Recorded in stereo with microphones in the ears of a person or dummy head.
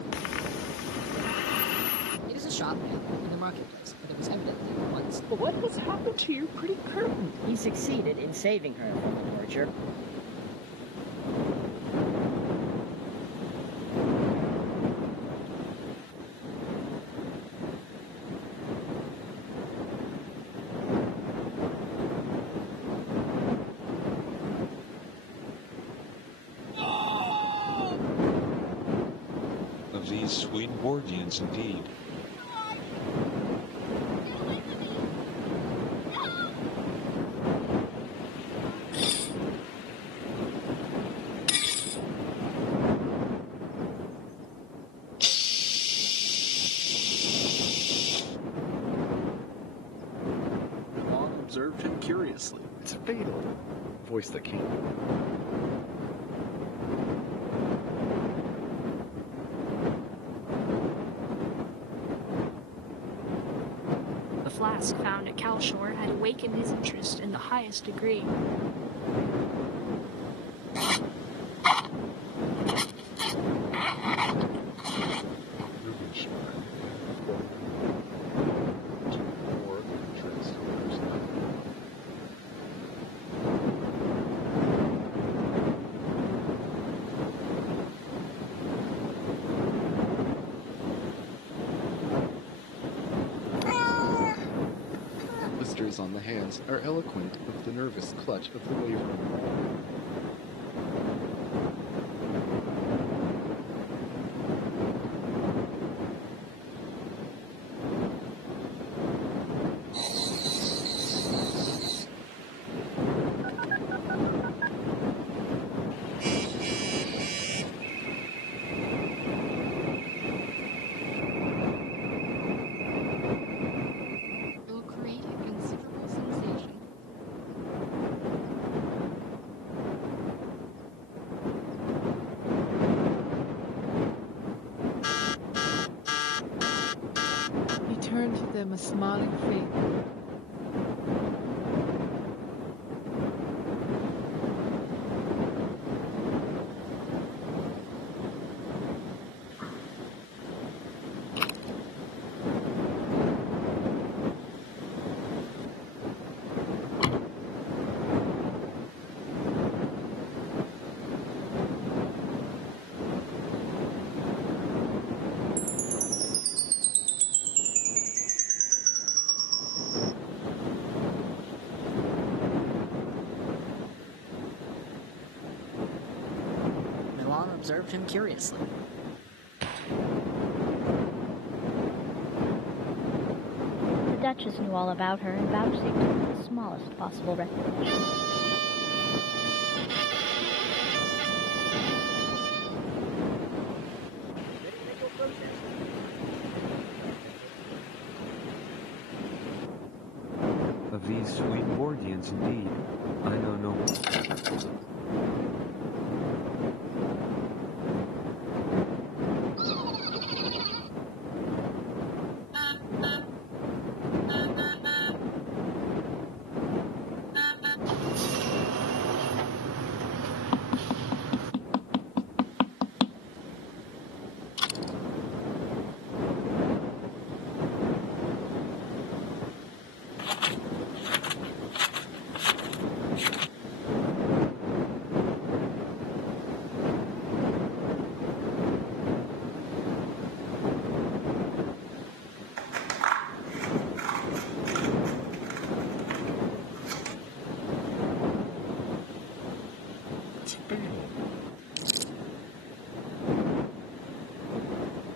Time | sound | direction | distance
0.1 | breathing | 65° left (ahead or behind) | ?
2.3 | a man speaking | 85° right | ?
5.3 | a woman speaking | 10° right (ahead or behind) | ?
7.5 | a man speaking | 55° right (ahead or behind) | ?
26.7 | a scream | 25° right (ahead or behind) | ?
29.9 | a man speaking | 25° left (ahead or behind) | ?
32.4 | a shout | 20° left (ahead or behind) | ?
38.9 | dishes clattering | 40° left (ahead or behind) | ?
45.2 | a hiss | 30° left (ahead or behind) | ?
50.9 | a man speaking | 60° right (ahead or behind) | ?
52.8 | a man speaking | 15° left (ahead or behind) | ?
64.5 | a woman speaking | 50° right (ahead or behind) | ?
70.8 | a zipper | 5° left (ahead or behind) | ?
75.8 | a man speaking | 25° left (ahead or behind) | ?
93.6 | a cat meowing | 75° left (ahead or behind) | ?
95.6 | a man speaking | 30° left (ahead or behind) | ?
109.9 | writing | 25° right (ahead or behind) | ?
113.4 | a phone buzzing | 45° right (ahead or behind) | ?
117.8 | an alarm | 70° right (ahead or behind) | ?
124.7 | a woman speaking | 75° right (ahead or behind) | ?
135.0 | an alarm | 85° left | ?
137.9 | a woman speaking | 25° left (ahead or behind) | ?
149.6 | an explosion | 5° left (ahead or behind) | ?
151.4 | a dropped coin | 15° left (ahead or behind) | ?
157.0 | a door slam | 25° left (ahead or behind) | ?
165.6 | a chime | 25° right (ahead or behind) | ?
177.2 | a man speaking | 65° right (ahead or behind) | ?
179.6 | a gunshot | 25° right (ahead or behind) | ?
184.1 | a woman speaking | 5° left (ahead or behind) | ?
187.8 | a violin | 60° right (ahead or behind) | ?
194.5 | a man speaking | 50° right (ahead or behind) | ?
200.9 | a man speaking | 10° left (ahead or behind) | ?
203.9 | breaking glass | 60° left (ahead or behind) | ?
209.6 | laughter | 30° right (ahead or behind) | ?
212.5 | a car horn | 20° right (ahead or behind) | ?
217.9 | a sliding door | 60° right (ahead or behind) | ?
220.5 | tapping | 25° left (ahead or behind) | ?
224.6 | a dropped coin | 25° left (ahead or behind) | ?
230.2 | scissors | 25° left (ahead or behind) | ?
242.6 | scissors | 60° right (ahead or behind) | ?
250.4 | a man speaking | 40° left (ahead or behind) | ?
251.8 | crumpling | 15° right (ahead or behind) | ?